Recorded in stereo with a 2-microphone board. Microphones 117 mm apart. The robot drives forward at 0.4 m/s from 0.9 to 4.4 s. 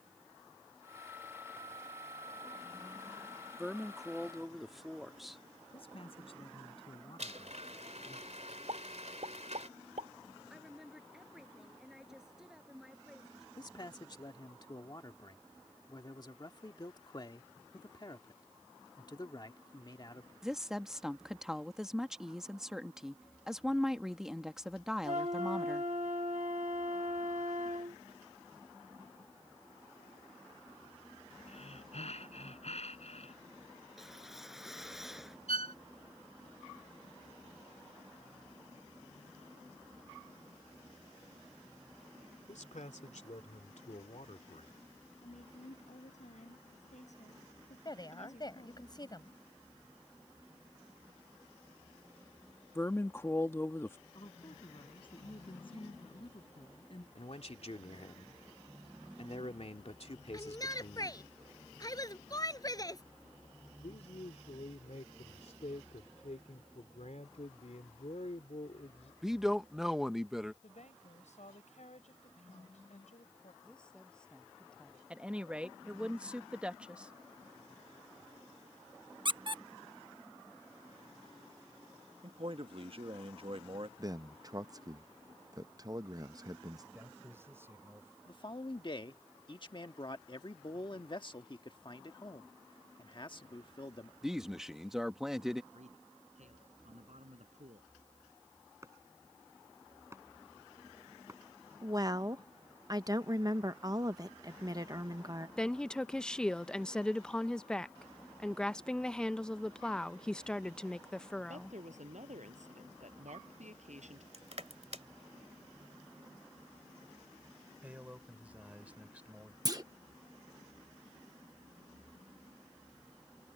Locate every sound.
3.6 s a woman speaking: centre (ahead or behind)
5.7 s a man speaking: 50° left (ahead or behind)
7.2 s a blender: 70° right (ahead or behind)
8.7 s a pop: 80° right
10.5 s a woman speaking: 5° right (ahead or behind)
13.6 s a man speaking: 35° left (ahead or behind)
20.4 s a woman speaking: 5° right (ahead or behind)
25.0 s a flute: 70° right (ahead or behind)
31.5 s breathing: 65° left (ahead or behind)
33.9 s a whoosh: 5° right (ahead or behind)
35.5 s a violin: 60° left (ahead or behind)
42.5 s a man speaking: 80° left
45.2 s a woman speaking: 80° left
47.9 s a woman speaking: 35° left (ahead or behind)
52.8 s a woman speaking: 20° left (ahead or behind)
54.1 s a woman speaking: 50° left (ahead or behind)
57.1 s a man speaking: 60° left (ahead or behind)
60.3 s a shout: 30° left (ahead or behind)
63.8 s a man speaking: 75° left (ahead or behind)
69.2 s a man speaking: 5° right (ahead or behind)
70.6 s a woman speaking: 80° left
73.6 s a woman speaking: 5° left (ahead or behind)
75.1 s a woman speaking: 10° right (ahead or behind)
79.2 s a squeak: 45° right (ahead or behind)
82.2 s a man speaking: 50° right (ahead or behind)
84.0 s a man speaking: 30° right (ahead or behind)
86.9 s a man speaking: 20° right (ahead or behind)
88.3 s a man speaking: 45° left (ahead or behind)
94.2 s a man speaking: 5° right (ahead or behind)
95.7 s a man speaking: 75° right (ahead or behind)
98.8 s chopping: 25° right (ahead or behind)
101.8 s a woman speaking: 30° right (ahead or behind)
105.6 s a woman speaking: 5° left (ahead or behind)
111.5 s a woman speaking: 80° right
114.3 s crushing: 65° right (ahead or behind)
117.8 s a man speaking: 10° right (ahead or behind)
119.7 s a clunk: 35° right (ahead or behind)